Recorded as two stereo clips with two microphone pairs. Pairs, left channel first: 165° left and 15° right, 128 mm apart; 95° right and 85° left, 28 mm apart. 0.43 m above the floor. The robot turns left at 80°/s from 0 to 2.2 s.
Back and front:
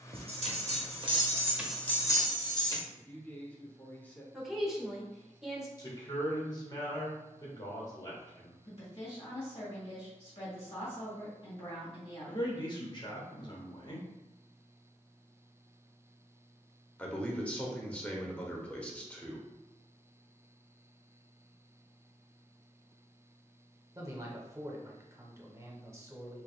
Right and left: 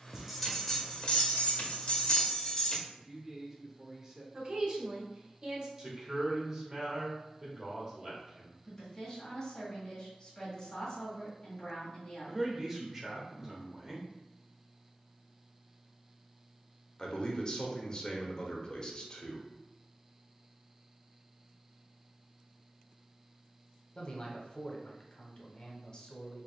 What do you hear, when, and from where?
0.1 s a bell: 20° left, 0.7 m; by 2.8 s 145° right, 0.7 m
2.9 s a man speaking: 130° left, 0.8 m
4.3 s a woman speaking: 75° left, 1.2 m
5.8 s a man speaking: 140° left, 1.4 m
8.6 s a woman speaking: 160° right, 1.8 m
12.3 s a man speaking: 165° left, 1.1 m
17.0 s a man speaking: 120° right, 0.9 m
23.9 s a man speaking: 70° right, 0.9 m